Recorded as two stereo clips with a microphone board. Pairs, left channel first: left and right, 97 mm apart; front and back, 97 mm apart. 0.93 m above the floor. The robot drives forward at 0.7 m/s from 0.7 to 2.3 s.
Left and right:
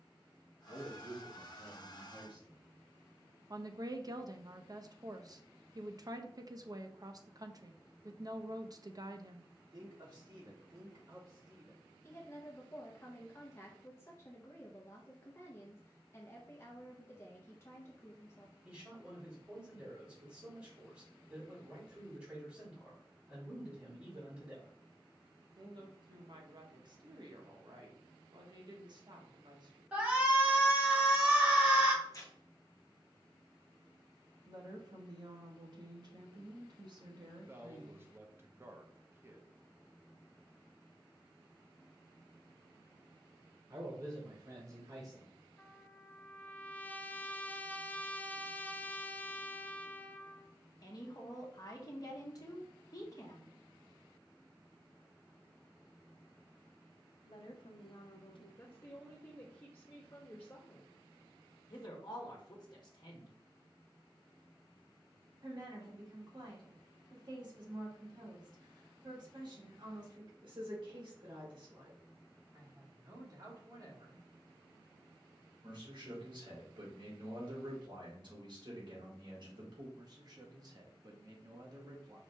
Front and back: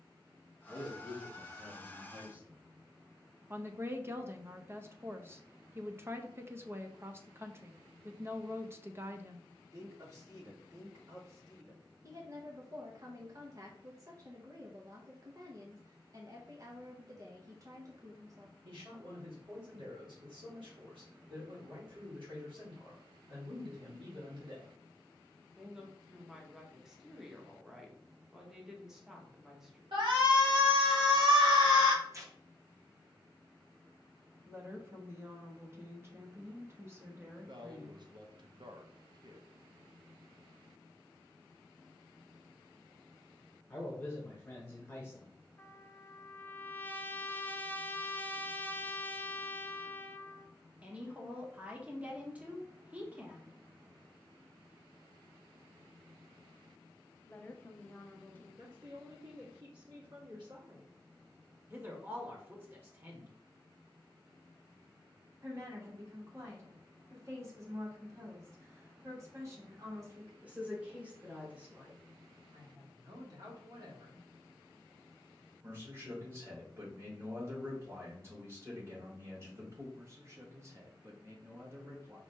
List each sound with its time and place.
0.7 s a man speaking: 75° right, 2.5 m; by 2.6 s 105° right, 2.5 m
3.5 s a woman speaking: 125° right, 0.6 m
9.7 s a man speaking: 130° right, 2.5 m
12.0 s a woman speaking: 140° left, 0.9 m
18.6 s a man speaking: 155° right, 2.5 m
25.6 s a woman speaking: 95° right, 1.1 m
29.9 s a shout: 165° right, 2 m
32.0 s tearing paper: 130° left, 0.8 m
34.5 s a woman speaking: 120° right, 1.1 m
37.5 s a man speaking: 150° right, 0.8 m
43.7 s a man speaking: 55° right, 1.0 m
45.6 s a trumpet: 35° left, 0.5 m
50.8 s a woman speaking: 110° left, 1.1 m
57.2 s a woman speaking: 70° left, 0.8 m
58.6 s a woman speaking: 155° left, 1.7 m
61.7 s a man speaking: 120° left, 1.4 m
65.4 s a woman speaking: 125° right, 2 m
70.4 s a woman speaking: 105° right, 2.5 m
72.5 s a man speaking: 140° right, 1.7 m
75.6 s a man speaking: 120° right, 3 m
80.0 s a man speaking: 125° right, 1.4 m